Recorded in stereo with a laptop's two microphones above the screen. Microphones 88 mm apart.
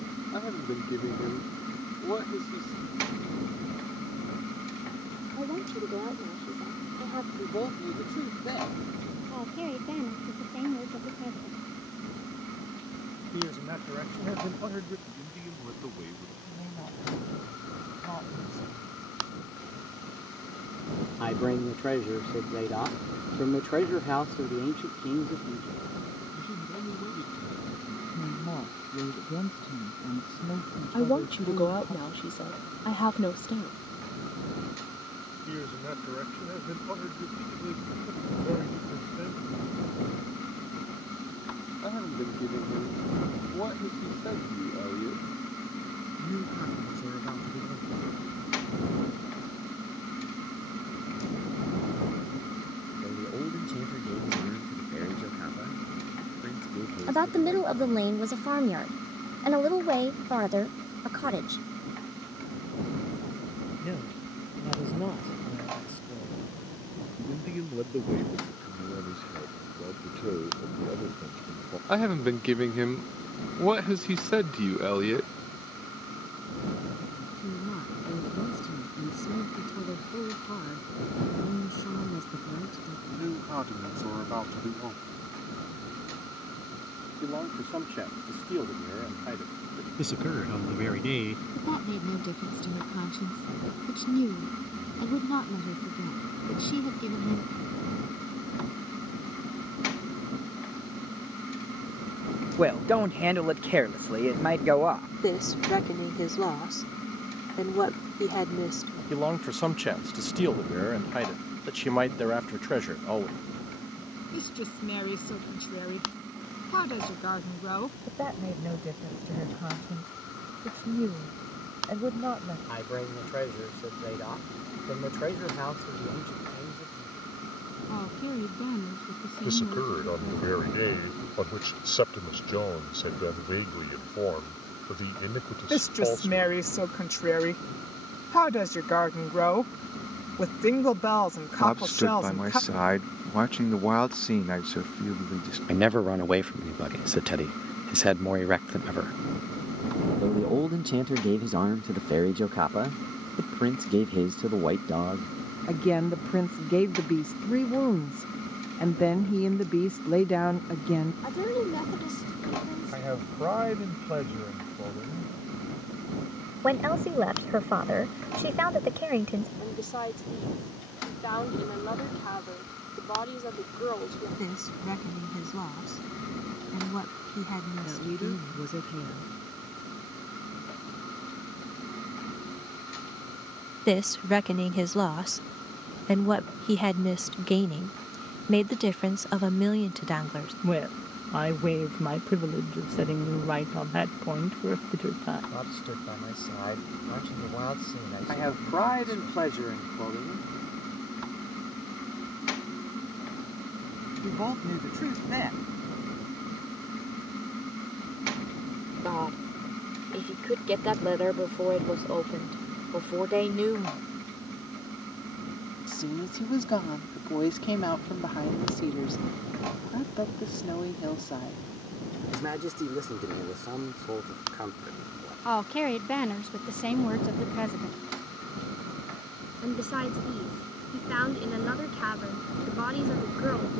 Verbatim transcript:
I haven't been giving him. What has he said? I want you to go out now, she said. Perhaps we both knew the truth then. How Harry Bannick took the same words of the president. He is in that direction. Has been uttered with Indian with the wayward. May not be. Not easy. I bring the treasure, said Zadok, from the treasure house of the ancient kings of Egypt. I want you to go out now, she said. I have no sting. Fears in that direction have been uttered repeatedly from very different things. I haven't been giving him. What has he said to you, Elliot? New patterns are about to be opened. Though the old enchanter gave his word to the fairy Jocapa, the prince gave his. About the middle of the lane was a farmyard, and a little way farther, a cottage. No, that is not where I strolled. The Indian led the way with the canoe on his head, while Buteau and the other Frenchmen followed. I haven't been giving him. What has he said to you, Elliot? He remarked that it was to and smote each other full hard, the moon shone as the bright daylight. New continents are about to be opened. He longed for some chance to steal the mirror and hide it. This occurred on the very day. But that made no difference to her conscience, which knew and would not let her forget that she had given him. Well, don't handle it carelessly. It might go off. This, reckoning his loss, and what he had missed. He longed for some chance to steal the mirror and hide it, that she might thereafter treasure it always. Mistress Mary is so contrary. How does your garden grow? But that made no difference to her conscience, which knew and would not let. I bring the treasure, said Zadok, from the treasure house of the ancient kings of Egypt. How Harry Bannick with the same. This occurred on the very day on which Septimus Jones had been vaguely informed of the iniquitous. Mistress Mary is so contrary. How does your garden grow? With dingle bells and cockle shells. Bob stood by my side, watching the wild scene I'd so feebly displayed. I never run away from anybody, said Teddy, his head more erect than ever. Though the old enchanter gave his arm to the fairy Jocapa, the prince gave his to the white dog. Again the prince gave the beast three wounds, and then he and the beast lay down again. Are there any Methodist patrons? I have pride and pleasure in quoting. When Elsie left her father, she found that the Carringtons, and besides these, she found in another tavern the bodies of the girls who had this, reckoning his loss, and what he had missed. That leader gaining. Was at hand. This, reckoning his loss, and what he had missed gaining, made the difference of a million to Danglars. Well, I waived my privilege of setting you right on that point for a fitter time. Bob stood by my side, watching the wild scene. I, I have pride and pleasure in quoting. We both knew the truth then. God, if he could get that letter before it was opened, before they knew. As soon as he was gone, the boys came out from behind the cedars and crept up the snowy hillside. His Majesty listened to me with some sort of comfort. All carried banners with the same words of the president. And besides these, he found in another tavern the bodies of the girls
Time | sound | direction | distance
0.3 | a man speaking | 55° left (ahead or behind) | ?
5.4 | a woman speaking | 75° right (ahead or behind) | ?
7.4 | a woman speaking | 75° left (ahead or behind) | ?
9.3 | a woman speaking | 10° right (ahead or behind) | ?
13.3 | a man speaking | 45° right (ahead or behind) | ?
15.1 | a man speaking | 10° right (ahead or behind) | ?
16.5 | a woman speaking | 35° left (ahead or behind) | ?
21.2 | a man speaking | 20° left (ahead or behind) | ?
26.3 | a man speaking | 65° left (ahead or behind) | ?
27.8 | a woman speaking | 70° left (ahead or behind) | ?
30.9 | a woman speaking | 80° left | ?
35.5 | a man speaking | 20° right (ahead or behind) | ?
41.8 | a man speaking | 80° left | ?
46.2 | a man speaking | 40° left (ahead or behind) | ?
53.0 | a man speaking | 10° right (ahead or behind) | ?
57.1 | a woman speaking | 45° right (ahead or behind) | ?
63.8 | a man speaking | 20° left (ahead or behind) | ?
67.2 | a man speaking | 10° right (ahead or behind) | ?
71.9 | a man speaking | 10° right (ahead or behind) | ?
77.2 | a woman speaking | 45° left (ahead or behind) | ?
83.1 | a man speaking | 35° right (ahead or behind) | ?
87.2 | a man speaking | 25° right (ahead or behind) | ?
90.0 | a man speaking | 5° right (ahead or behind) | ?
91.5 | a woman speaking | 85° left | ?
102.6 | a man speaking | 20° right (ahead or behind) | ?
105.2 | a woman speaking | 50° left (ahead or behind) | ?
109.1 | a man speaking | 5° right (ahead or behind) | ?
114.3 | a woman speaking | 75° left (ahead or behind) | ?
118.1 | a woman speaking | 25° right (ahead or behind) | ?
122.7 | a man speaking | 30° left (ahead or behind) | ?
127.9 | a woman speaking | 75° left (ahead or behind) | ?
129.4 | a man speaking | 70° left (ahead or behind) | ?
135.7 | a woman speaking | 35° left (ahead or behind) | ?
141.6 | a man speaking | 15° left (ahead or behind) | ?
145.7 | a man speaking | 10° right (ahead or behind) | ?
150.2 | a man speaking | 75° right (ahead or behind) | ?
155.7 | a woman speaking | 15° left (ahead or behind) | ?
161.2 | a woman speaking | 65° left (ahead or behind) | ?
162.9 | a man speaking | 25° right (ahead or behind) | ?
166.6 | a woman speaking | 30° right (ahead or behind) | ?
169.6 | a woman speaking | 65° left (ahead or behind) | ?
174.4 | a woman speaking | 40° left (ahead or behind) | ?
177.8 | a woman speaking | 10° left (ahead or behind) | ?
183.9 | a woman speaking | centre (ahead or behind) | ?
190.6 | a woman speaking | 10° right (ahead or behind) | ?
195.5 | a man speaking | 80° left | ?
198.3 | a man speaking | 50° left (ahead or behind) | ?
204.2 | a woman speaking | 35° right (ahead or behind) | ?
209.0 | a woman speaking | 20° right (ahead or behind) | ?
215.9 | a woman speaking | 75° left (ahead or behind) | ?
222.3 | a man speaking | 40° right (ahead or behind) | ?
225.4 | a woman speaking | 15° left (ahead or behind) | ?
229.6 | a woman speaking | 10° right (ahead or behind) | ?